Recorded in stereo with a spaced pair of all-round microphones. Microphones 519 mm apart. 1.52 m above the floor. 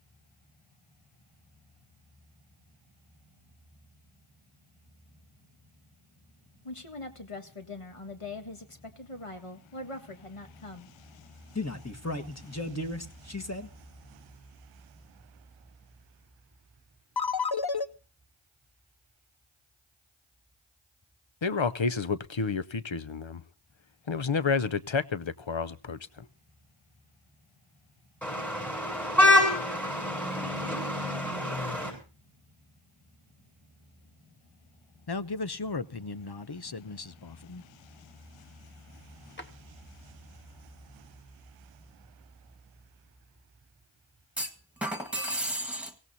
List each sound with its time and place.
6.7 s a woman speaking: 80° left, 1.8 m
11.6 s a man speaking: 30° left (ahead or behind), 1.3 m
17.2 s a ringtone: 45° left (ahead or behind), 0.7 m
21.4 s a man speaking: 60° left (ahead or behind), 0.7 m
28.2 s a car horn: 5° left (ahead or behind), 7.5 m
35.1 s a man speaking: 50° left (ahead or behind), 0.7 m
39.4 s a drawer: 20° left (ahead or behind), 1.2 m
44.4 s a clunk: 5° right (ahead or behind), 1.5 m